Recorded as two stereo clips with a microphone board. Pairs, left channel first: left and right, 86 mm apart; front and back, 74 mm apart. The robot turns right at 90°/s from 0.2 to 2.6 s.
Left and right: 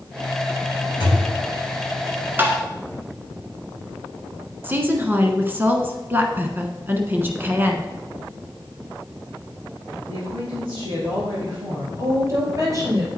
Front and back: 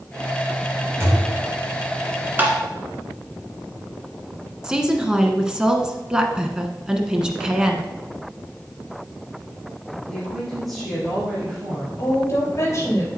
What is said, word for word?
Season highly with salt, black pepper and a pinch of cayenne. The acquaintance she had already formed. Oh, don't mention it.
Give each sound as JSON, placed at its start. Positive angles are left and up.
{"t": 1.0, "sound": "a thud", "azimuth_deg": 125, "distance_m": 4.0}
{"t": 2.4, "sound": "tapping", "azimuth_deg": -140, "distance_m": 1.4}
{"t": 4.6, "sound": "a woman speaking", "azimuth_deg": -115, "distance_m": 1.1}
{"t": 10.1, "sound": "a woman speaking", "azimuth_deg": -85, "distance_m": 3.5}
{"t": 12.0, "sound": "a woman speaking", "azimuth_deg": -45, "distance_m": 3.5}